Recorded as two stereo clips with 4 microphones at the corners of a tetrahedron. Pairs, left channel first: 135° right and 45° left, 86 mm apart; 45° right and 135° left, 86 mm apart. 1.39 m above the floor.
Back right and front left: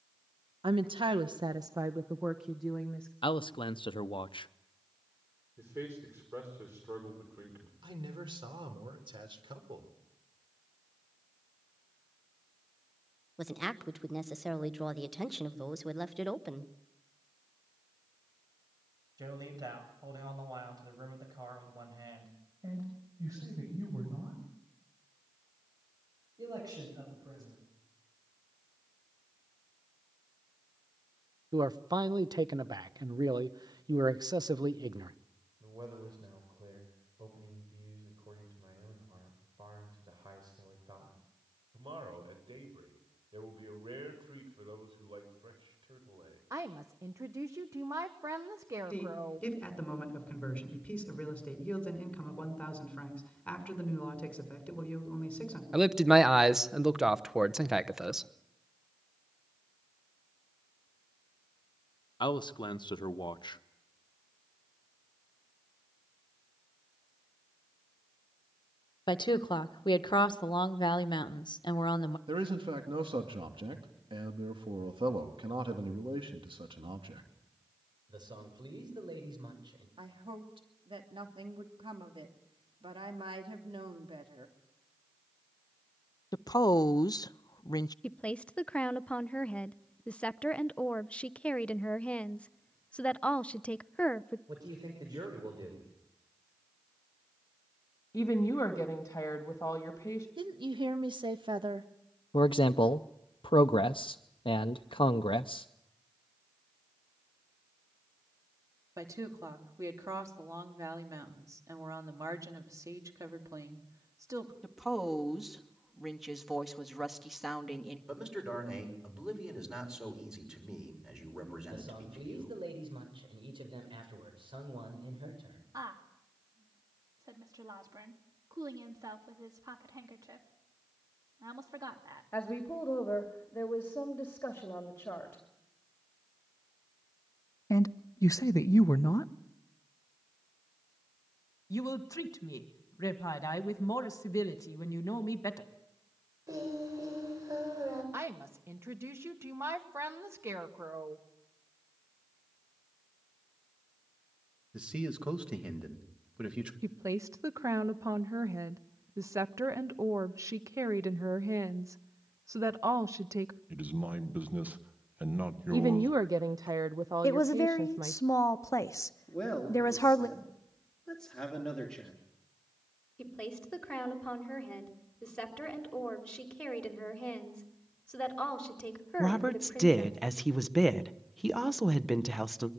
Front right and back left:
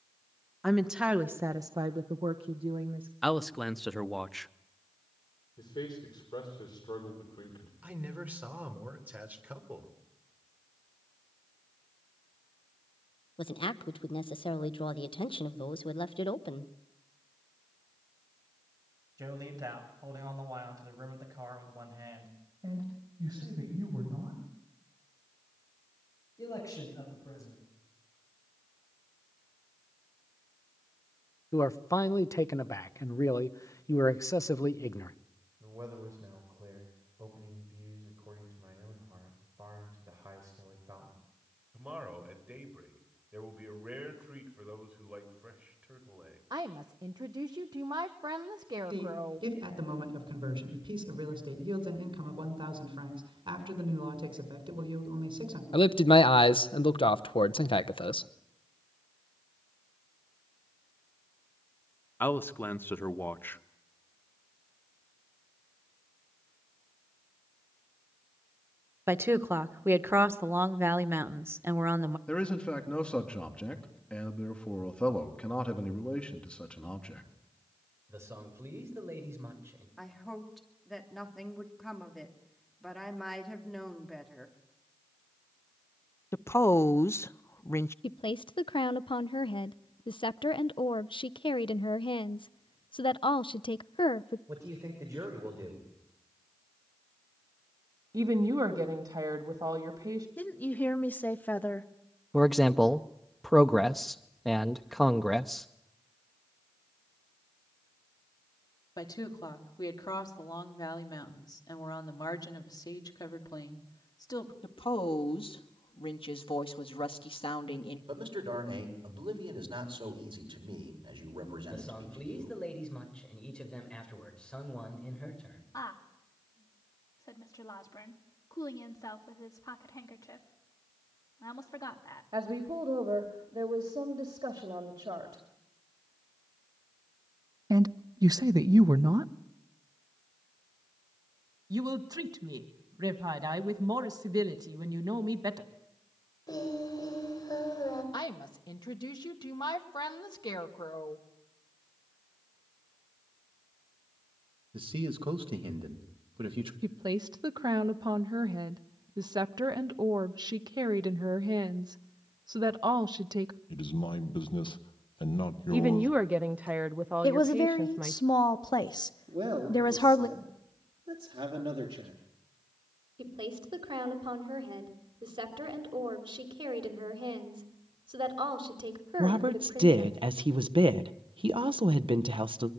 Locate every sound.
0.6 s a woman speaking: 45° left, 1.3 m; by 3.1 s 150° left, 1.6 m
3.2 s a man speaking: 135° right, 0.8 m
5.6 s a man speaking: 15° right, 4.5 m
7.8 s a man speaking: 65° left, 4 m
13.4 s a woman speaking: 45° right, 1.1 m
19.2 s a man speaking: 90° left, 8 m
22.6 s a woman speaking: 95° left, 7 m
26.4 s a man speaking: 5° left, 10 m
31.5 s a man speaking: 5° left, 0.9 m
35.6 s a man speaking: 85° left, 4.5 m
41.7 s a man speaking: 60° left, 7 m
46.5 s a woman speaking: 100° left, 1.1 m
48.9 s a man speaking: 150° left, 6 m
55.7 s a man speaking: 40° right, 0.9 m
62.2 s a man speaking: 110° right, 0.9 m
69.1 s a woman speaking: 165° right, 1.1 m
72.3 s a man speaking: 35° left, 2.5 m
78.1 s a man speaking: 75° left, 6.5 m
80.0 s a woman speaking: 45° left, 3 m
86.3 s a woman speaking: 100° right, 0.5 m
88.0 s a woman speaking: 60° right, 0.5 m
94.5 s a man speaking: 85° left, 5.5 m
98.1 s a woman speaking: 165° left, 2 m
100.4 s a woman speaking: 25° left, 1.7 m
102.3 s a man speaking: 135° right, 0.6 m
109.0 s a woman speaking: 5° right, 3 m
114.6 s a woman speaking: 40° right, 1.9 m
118.1 s a man speaking: 130° left, 6 m
121.7 s a man speaking: 35° left, 7.5 m
125.7 s a woman speaking: straight ahead, 3 m
132.3 s a woman speaking: 160° left, 2.5 m
137.7 s a woman speaking: 175° left, 0.7 m
141.7 s a woman speaking: 175° left, 1.9 m
146.5 s singing: 5° right, 6.5 m
148.1 s a woman speaking: 15° right, 2.5 m
154.7 s a man speaking: 125° left, 1.9 m
156.8 s a woman speaking: 100° left, 1.1 m
163.7 s a man speaking: 25° right, 1.3 m
165.7 s a woman speaking: 70° left, 0.5 m
167.2 s a woman speaking: 80° right, 1.0 m
169.3 s a man speaking: 145° left, 2.5 m
173.2 s a woman speaking: 145° left, 4 m
179.2 s a woman speaking: 135° left, 1.0 m